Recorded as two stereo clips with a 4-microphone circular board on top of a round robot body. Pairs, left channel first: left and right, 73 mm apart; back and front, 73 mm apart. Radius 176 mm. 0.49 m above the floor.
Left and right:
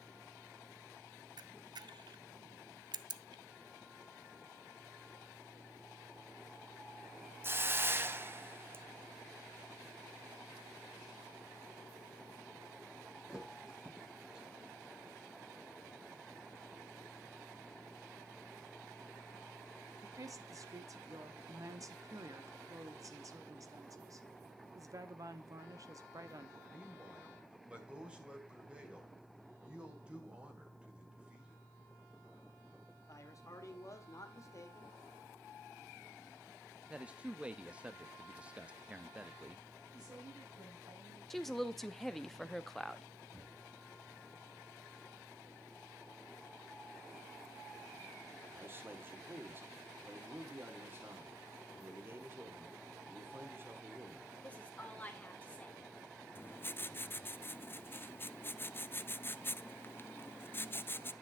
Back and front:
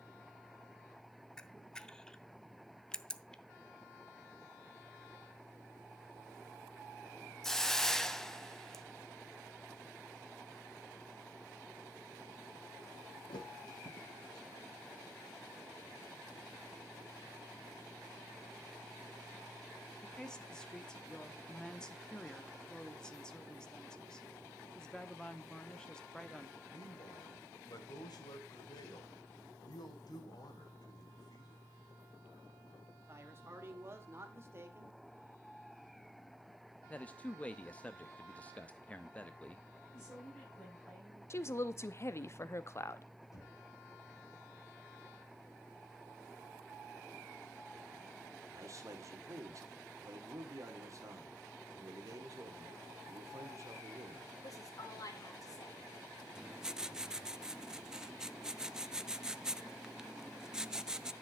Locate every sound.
1.4 s a camera shutter: 100° right, 0.6 m
7.4 s a hiss: 100° right, 1.0 m
13.3 s a thud: 170° right, 1.2 m
20.0 s a woman speaking: 100° right, 1.5 m
26.7 s a man speaking: 165° right, 2.5 m
33.1 s a man speaking: 50° left, 2.0 m
36.9 s a man speaking: 140° right, 0.9 m
39.9 s a woman speaking: 95° right, 5.5 m
41.3 s a woman speaking: 175° left, 0.9 m
43.3 s knocking: 145° right, 3.5 m
48.5 s a man speaking: 35° right, 1.7 m
54.4 s a woman speaking: 160° left, 2.5 m
56.4 s writing: 75° left, 0.6 m